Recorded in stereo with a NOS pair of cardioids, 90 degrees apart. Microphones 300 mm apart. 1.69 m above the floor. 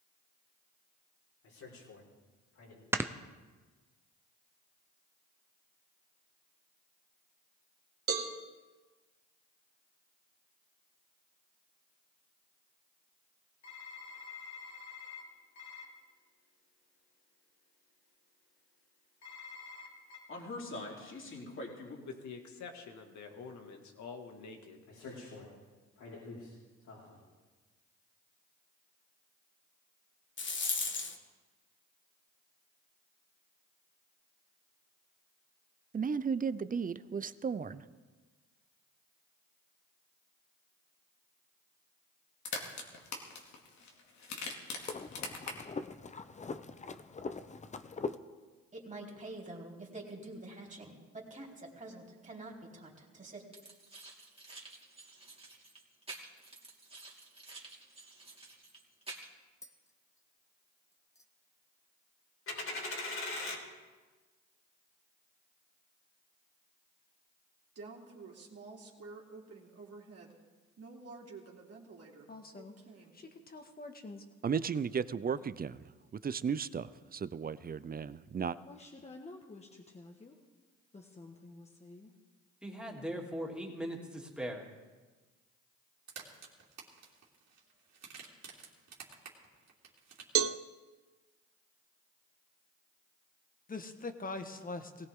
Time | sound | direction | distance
1.4 | a man speaking | 70° left | 4.5 m
2.9 | snoring | 10° right | 0.7 m
8.1 | a cowbell | 45° right | 2 m
13.6 | typing on a keyboard | 65° left | 4.5 m
20.3 | a man speaking | 40° left | 3.5 m
22.1 | a man speaking | 70° left | 2 m
24.9 | a man speaking | 70° left | 5 m
30.4 | a rattle | 40° left | 1.7 m
35.9 | a woman speaking | 30° right | 0.6 m
42.5 | a crack | 65° left | 2.5 m
44.9 | breathing | 25° left | 0.7 m
48.7 | a woman speaking | 25° right | 3.5 m
53.5 | keys jangling | 20° right | 3 m
59.6 | tapping | 10° left | 1.2 m
62.5 | a dropped coin | 45° left | 3.5 m
67.8 | a woman speaking | 55° right | 3 m
72.3 | a woman speaking | 30° left | 1.9 m
74.4 | a man speaking | 30° right | 0.6 m
78.7 | a woman speaking | 20° left | 1.5 m
82.6 | a man speaking | 5° right | 3 m
86.1 | a crack | 60° right | 3 m
90.3 | a cowbell | 50° right | 0.7 m
93.7 | a man speaking | 30° left | 1.4 m